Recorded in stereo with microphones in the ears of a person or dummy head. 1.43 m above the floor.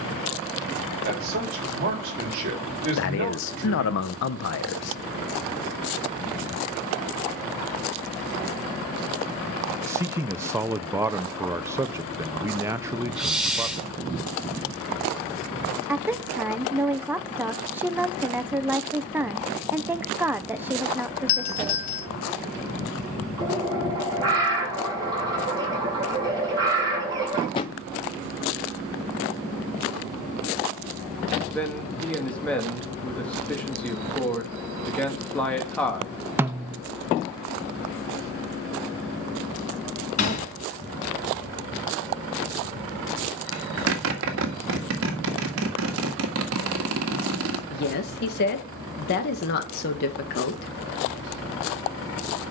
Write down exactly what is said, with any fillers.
And such marksmanship is that not is, true. Not among umpires. Seeking a solid bottom for our subject, then, we naturally turn to Butler. At this time, knowing Klopstock, she loves him as her likely son, and thanks God that she has not persisted. Then he and his men, with a sufficiency of cord, began to fly it high. Yes, he said, that is not so difficult.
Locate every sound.
1.1 s a man speaking: 45° right (ahead or behind), 4 m
3.0 s a man speaking: 70° left (ahead or behind), 0.8 m
9.9 s a man speaking: 10° right (ahead or behind), 0.7 m
13.2 s a hiss: 5° right (ahead or behind), 1.2 m
15.9 s a woman speaking: 5° right (ahead or behind), 0.7 m
21.3 s a doorbell: 45° left (ahead or behind), 2.5 m
23.4 s a bird: 25° right (ahead or behind), 6.5 m
27.6 s a drawer: 25° left (ahead or behind), 0.6 m
31.5 s a man speaking: 5° left (ahead or behind), 2 m
36.4 s a snare drum: 15° right (ahead or behind), 0.5 m
40.2 s a gunshot: 40° left (ahead or behind), 3.5 m
43.5 s a zipper: 70° right (ahead or behind), 1.7 m
47.7 s a woman speaking: 50° left (ahead or behind), 1.5 m